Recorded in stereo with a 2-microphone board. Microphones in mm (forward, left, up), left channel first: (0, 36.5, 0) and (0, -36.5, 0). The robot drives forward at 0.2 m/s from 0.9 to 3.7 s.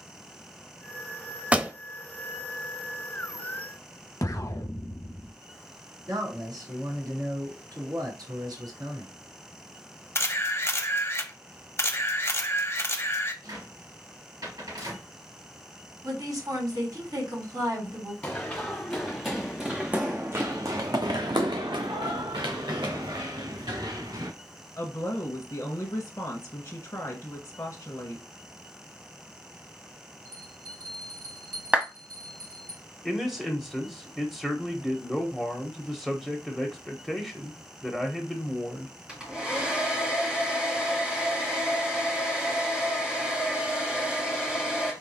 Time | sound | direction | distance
1.5 | a pop | 15° right (ahead or behind) | 0.5 m
4.2 | an explosion | 45° left (ahead or behind) | 0.8 m
6.1 | a man speaking | 60° right (ahead or behind) | 3.5 m
10.2 | a camera shutter | 35° left (ahead or behind) | 0.6 m
13.4 | a cupboard door | 70° right (ahead or behind) | 3.5 m
16.0 | a woman speaking | 55° right (ahead or behind) | 3 m
18.2 | running footsteps | 15° left (ahead or behind) | 2 m
24.8 | a woman speaking | 40° left (ahead or behind) | 1.1 m
30.2 | a bell | 65° right (ahead or behind) | 3.5 m
31.7 | a clap | 15° right (ahead or behind) | 1.3 m
33.0 | a man speaking | centre (ahead or behind) | 1.1 m
39.1 | a hair dryer | 10° right (ahead or behind) | 1.9 m